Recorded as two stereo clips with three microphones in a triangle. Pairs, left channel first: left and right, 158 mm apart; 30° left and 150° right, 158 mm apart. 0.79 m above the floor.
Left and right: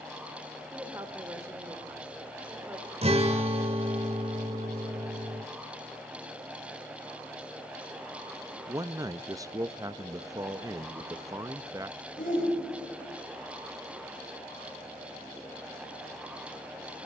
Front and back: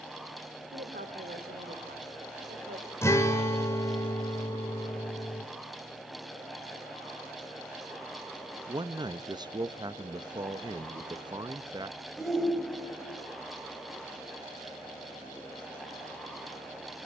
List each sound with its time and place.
0.7 s a woman speaking: 160° right, 2.5 m
3.0 s a guitar: 40° right, 2 m
8.7 s a man speaking: 130° right, 0.6 m
12.2 s a shout: 120° left, 5 m